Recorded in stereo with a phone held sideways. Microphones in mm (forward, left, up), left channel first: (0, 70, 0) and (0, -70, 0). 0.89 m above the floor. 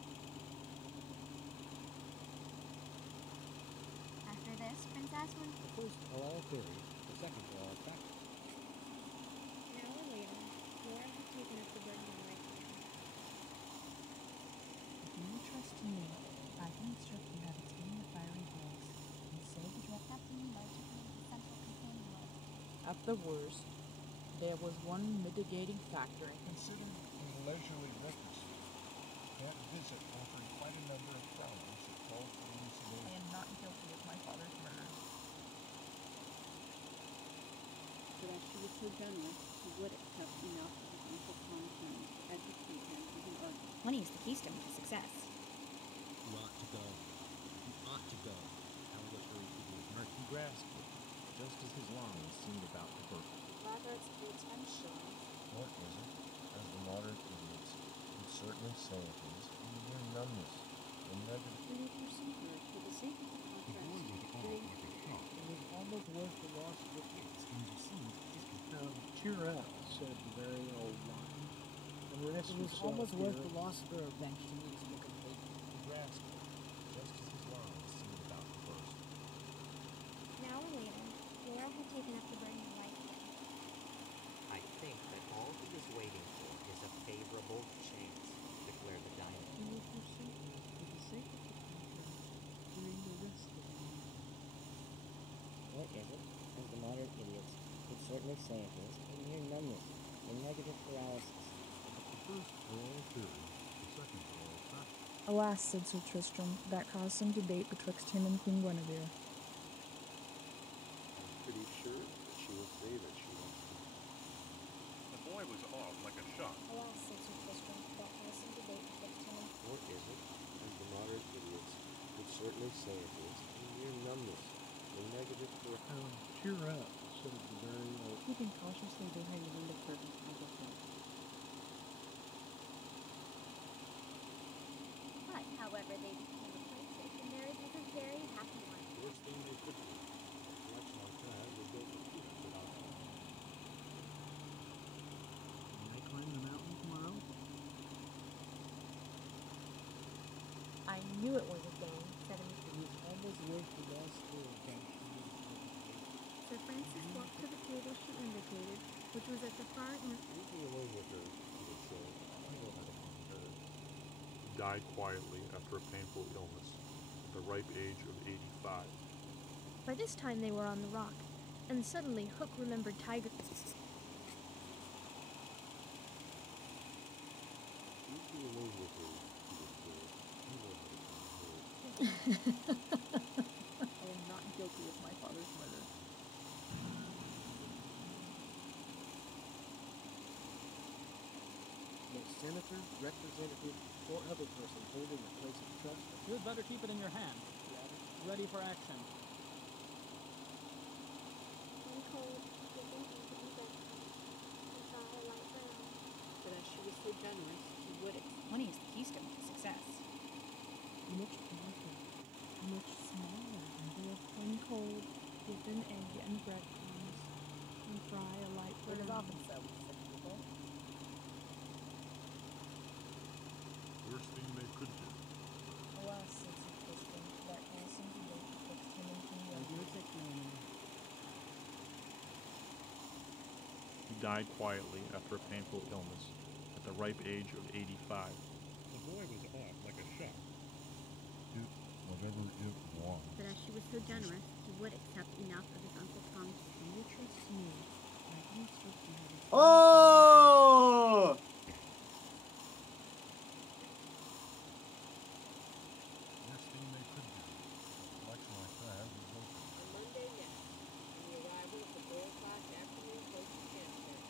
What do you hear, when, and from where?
4.3 s a woman speaking: 5° left (ahead or behind)
5.6 s a man speaking: 50° left (ahead or behind)
9.7 s a woman speaking: 75° right (ahead or behind)
15.0 s a woman speaking: centre (ahead or behind)
20.1 s a woman speaking: 30° left (ahead or behind)
22.8 s a woman speaking: 35° right (ahead or behind)
26.5 s a man speaking: 55° left (ahead or behind)
33.0 s a woman speaking: 5° left (ahead or behind)
38.2 s a woman speaking: 70° right (ahead or behind)
43.8 s a woman speaking: 55° left (ahead or behind)
46.2 s a man speaking: 45° right (ahead or behind)
50.2 s a man speaking: 35° left (ahead or behind)
53.3 s a woman speaking: 35° right (ahead or behind)
55.5 s a man speaking: 30° left (ahead or behind)
61.7 s a woman speaking: 70° right (ahead or behind)
63.7 s a man speaking: 60° left (ahead or behind)
65.4 s a man speaking: 10° right (ahead or behind)
67.1 s a man speaking: 55° right (ahead or behind)
68.7 s a man speaking: 30° right (ahead or behind)
72.5 s a man speaking: 35° left (ahead or behind)
75.7 s a man speaking: 40° right (ahead or behind)
80.4 s a woman speaking: 60° left (ahead or behind)
84.5 s a man speaking: 75° left (ahead or behind)
89.6 s a woman speaking: 65° right (ahead or behind)
95.7 s a man speaking: 55° right (ahead or behind)
102.1 s a man speaking: 40° left (ahead or behind)
105.3 s a woman speaking: 20° right (ahead or behind)
111.2 s a man speaking: 70° left (ahead or behind)
115.1 s a man speaking: 10° left (ahead or behind)
116.7 s a woman speaking: 45° left (ahead or behind)
119.6 s a man speaking: 80° right
125.9 s a man speaking: 10° left (ahead or behind)
128.3 s a woman speaking: 50° right (ahead or behind)
135.3 s a woman speaking: 10° left (ahead or behind)
139.0 s a man speaking: 50° left (ahead or behind)
145.7 s a man speaking: 40° left (ahead or behind)
150.9 s a woman speaking: 30° right (ahead or behind)
152.7 s a man speaking: 80° right
156.4 s a woman speaking: 10° left (ahead or behind)
160.3 s a man speaking: 50° left (ahead or behind)
164.4 s a man speaking: 25° left (ahead or behind)
169.9 s a woman speaking: centre (ahead or behind)
173.4 s writing: 20° left (ahead or behind)
178.1 s a man speaking: 60° right (ahead or behind)
181.8 s a giggle: 30° right (ahead or behind)
184.0 s a woman speaking: 20° left (ahead or behind)
186.7 s knocking: 45° right (ahead or behind)
192.1 s a man speaking: 30° left (ahead or behind)
196.3 s a man speaking: 30° right (ahead or behind)
201.8 s a woman speaking: 40° left (ahead or behind)
206.4 s a woman speaking: 65° left (ahead or behind)
208.5 s a woman speaking: 60° left (ahead or behind)
211.1 s a woman speaking: 45° left (ahead or behind)
214.4 s a woman speaking: 55° right (ahead or behind)
218.9 s a woman speaking: 35° left (ahead or behind)
224.0 s a man speaking: 5° left (ahead or behind)
226.0 s a woman speaking: 15° left (ahead or behind)
229.5 s a man speaking: 25° left (ahead or behind)
234.1 s a man speaking: 10° left (ahead or behind)
238.9 s a man speaking: 80° right
241.5 s a man speaking: 85° right
243.4 s a woman speaking: 10° right (ahead or behind)
246.7 s a woman speaking: 85° left
249.5 s a shout: 15° right (ahead or behind)
251.7 s a sliding door: 75° left (ahead or behind)
256.4 s a man speaking: 30° left (ahead or behind)
259.8 s a woman speaking: 75° left (ahead or behind)